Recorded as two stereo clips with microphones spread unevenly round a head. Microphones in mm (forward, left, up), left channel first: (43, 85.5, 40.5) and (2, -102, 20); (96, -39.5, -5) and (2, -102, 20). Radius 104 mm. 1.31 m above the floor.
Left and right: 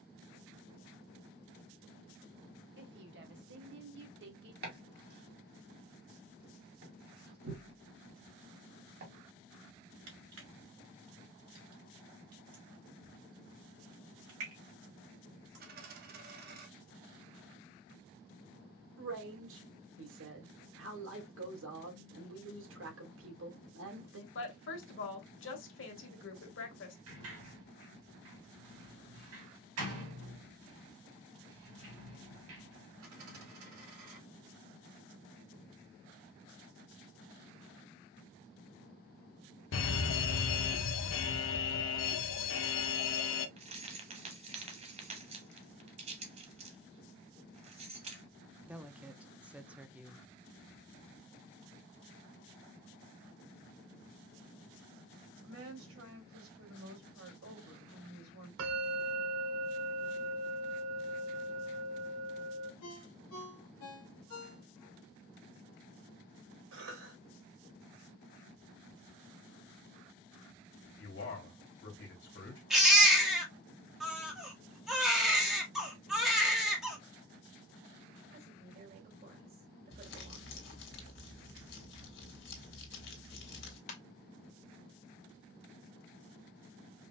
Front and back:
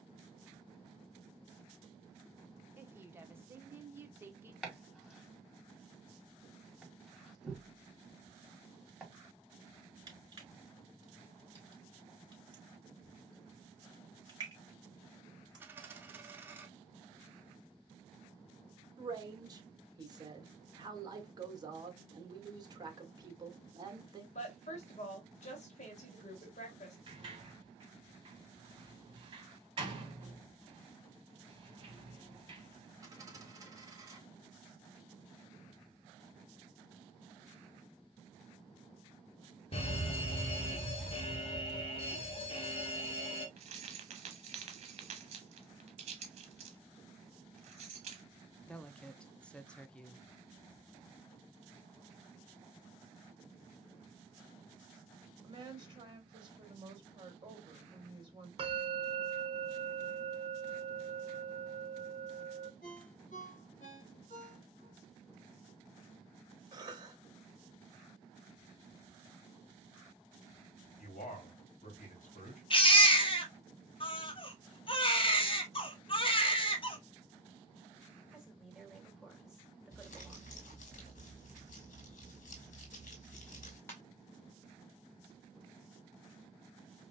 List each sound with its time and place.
2.8 s a woman speaking: 75° right, 1.4 m
4.6 s chopping: 65° right, 2.5 m
10.1 s crushing: 95° right, 2.5 m
15.6 s a dropped coin: 110° right, 0.9 m
19.0 s a man speaking: 90° right, 1.9 m
24.4 s a woman speaking: 55° left, 1.7 m
27.1 s a sliding door: 105° right, 2.5 m
33.0 s a dropped coin: 95° right, 2 m
39.7 s an alarm: 70° left, 0.8 m
43.6 s keys jangling: 165° right, 0.9 m
48.6 s a woman speaking: 30° right, 0.6 m
55.4 s a woman speaking: 95° right, 3 m
58.6 s a bell: 105° right, 1.5 m
62.8 s a ringtone: 85° left, 1.4 m
66.7 s a cough: 95° right, 2.5 m
71.0 s a man speaking: 50° left, 2 m
72.7 s a baby crying: 10° right, 1.3 m
78.3 s a woman speaking: 60° right, 2.5 m
79.9 s crumpling: 45° left, 2 m
83.9 s a ringtone: 115° left, 1.0 m